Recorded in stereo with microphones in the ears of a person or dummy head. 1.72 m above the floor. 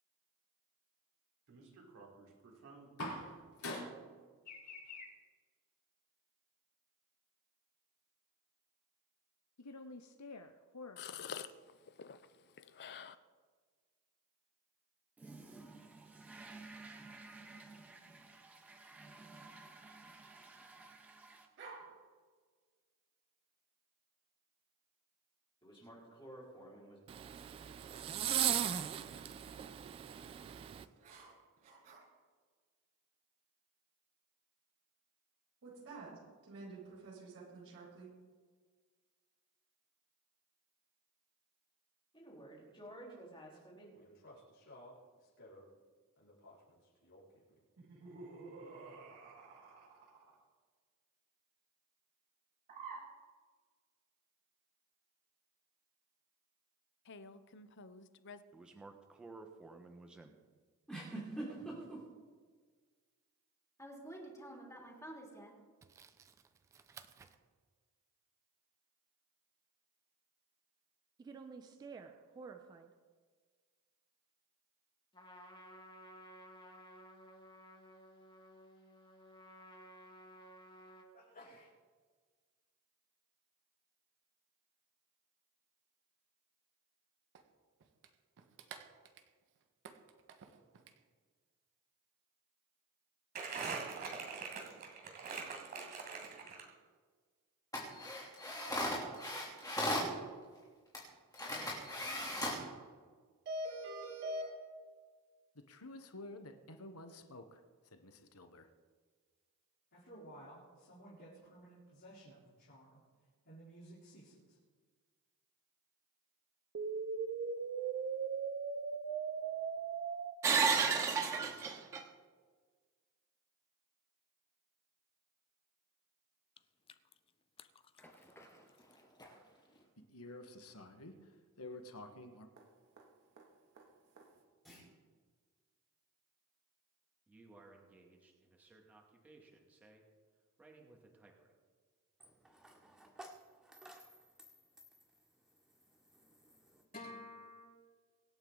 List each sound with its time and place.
1.5 s a man speaking: 75° right (ahead or behind), 4.5 m; by 2.9 s 70° right (ahead or behind), 4 m
3.0 s a door slam: 80° left, 4 m
4.5 s a bird: 50° left (ahead or behind), 7 m
9.6 s a woman speaking: 90° left, 0.7 m
11.0 s a gasp: 50° left (ahead or behind), 0.6 m
15.2 s a toilet flushing: 10° right (ahead or behind), 1.4 m
21.6 s a dog barking: 65° right (ahead or behind), 6.5 m
25.6 s a man speaking: 20° left (ahead or behind), 5 m
27.1 s a zipper: 30° right (ahead or behind), 0.6 m
31.0 s writing: 45° right (ahead or behind), 7 m
35.6 s a woman speaking: 80° right, 7.5 m
42.1 s a woman speaking: 25° left (ahead or behind), 4 m
43.9 s a man speaking: 70° left (ahead or behind), 5.5 m
47.8 s laughter: 80° right, 7 m
52.7 s a bird: 40° right (ahead or behind), 5.5 m
57.0 s a woman speaking: 60° left (ahead or behind), 0.9 m
58.5 s a man speaking: 5° right (ahead or behind), 1.2 m
60.9 s a giggle: 5° left (ahead or behind), 3.5 m
63.8 s a woman speaking: 15° left (ahead or behind), 3 m
65.8 s sawing: 15° right (ahead or behind), 0.8 m
71.2 s a woman speaking: 20° right (ahead or behind), 0.9 m
75.1 s a trumpet: 25° left (ahead or behind), 1.9 m
81.1 s a sneeze: 40° left (ahead or behind), 3 m
87.3 s a clap: 65° right (ahead or behind), 1.6 m
93.3 s crumpling: 45° right (ahead or behind), 2.5 m
97.7 s a drill: 15° left (ahead or behind), 3 m
103.5 s a doorbell: 60° right (ahead or behind), 6.5 m
105.5 s a man speaking: 75° left (ahead or behind), 1.1 m
109.9 s a man speaking: 55° left (ahead or behind), 4 m
116.8 s an explosion: 45° right (ahead or behind), 0.9 m
120.4 s breaking glass: 15° right (ahead or behind), 1.2 m
126.6 s chewing: 30° left (ahead or behind), 0.6 m
128.0 s running footsteps: 10° left (ahead or behind), 1.9 m; by 129.9 s 20° left (ahead or behind), 3.5 m
130.0 s a man speaking: 75° left (ahead or behind), 1.6 m
132.6 s dripping: 60° right (ahead or behind), 2.5 m
134.7 s a clunk: centre (ahead or behind), 5.5 m
137.3 s a man speaking: 10° right (ahead or behind), 2 m
142.2 s a dropped coin: 5° right (ahead or behind), 1.6 m
146.9 s a guitar: 35° left (ahead or behind), 8 m